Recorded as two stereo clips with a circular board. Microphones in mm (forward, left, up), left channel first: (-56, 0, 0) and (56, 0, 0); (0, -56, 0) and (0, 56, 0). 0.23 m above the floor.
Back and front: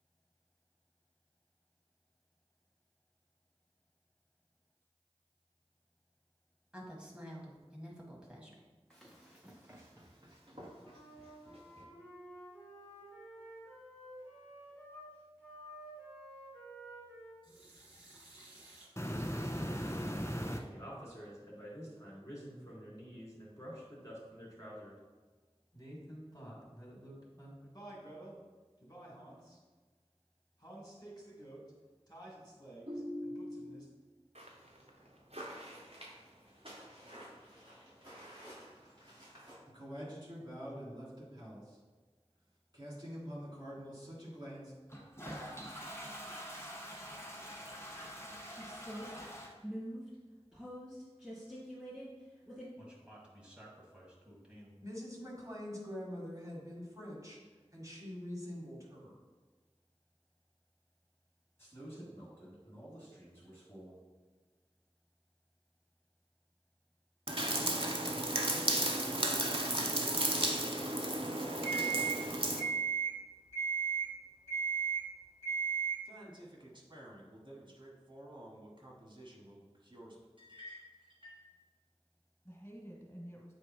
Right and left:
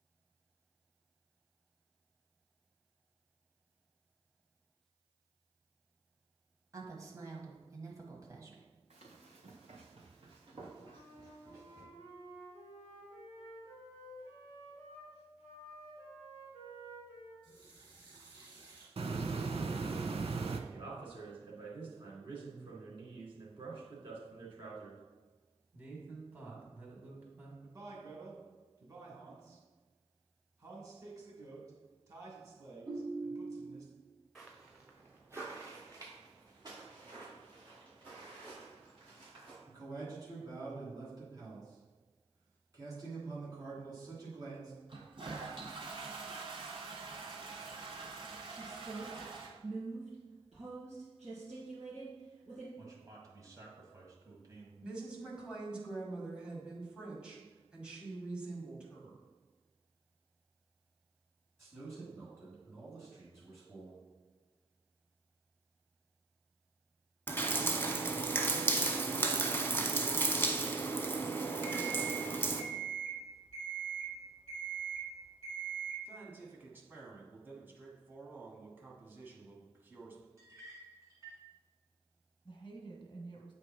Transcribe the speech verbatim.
Otto smiled with ineffable pleasure. The officers had by this time risen from their knees and had brushed the dust from their trousers. Nathan thought that it looked like... Goodbye, Gretel. Goodbye, Hans. Hans takes the goat, ties its legs, and puts it in his... The coadjutor bowed and left the palace, casting upon the cardinal such a glance... He spoke, moved, posed, gesticulated, with an... Which ought to be sacrificed to obtain... Missus McLean's grandmother had been French, and she resembled her. Snows had melted, and all the streets were swollen. Scientific experiment will demonstrate for long what composition will cure... The hated and yet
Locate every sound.
6.7 s a woman speaking: 75° left, 1.3 m
8.9 s running footsteps: 95° left, 1.5 m; by 11.8 s 30° left, 3 m
10.8 s a flute: 110° left, 2.5 m
17.4 s a running tap: 130° left, 2.5 m
19.0 s a hiss: 115° left, 0.6 m
20.7 s a man speaking: 125° left, 2.5 m
25.7 s a man speaking: 155° left, 1.7 m
27.6 s a man speaking: 140° left, 2 m
32.9 s a ringtone: 40° left, 2.5 m
34.4 s footsteps: 5° right, 1.3 m; by 39.6 s 50° left, 6 m
39.7 s a man speaking: 45° left, 3 m
44.9 s a toilet flushing: 120° left, 1.1 m
48.5 s a woman speaking: 75° left, 3 m
52.8 s a man speaking: 70° left, 1.5 m
54.8 s a woman speaking: 20° left, 1.6 m
61.6 s a man speaking: 135° left, 1.8 m
67.3 s dripping: 25° right, 0.6 m
71.6 s an alarm clock: 120° left, 3 m
76.0 s a man speaking: 25° left, 1.5 m
80.4 s a clink: 30° left, 1.7 m
82.5 s a woman speaking: 125° right, 1.5 m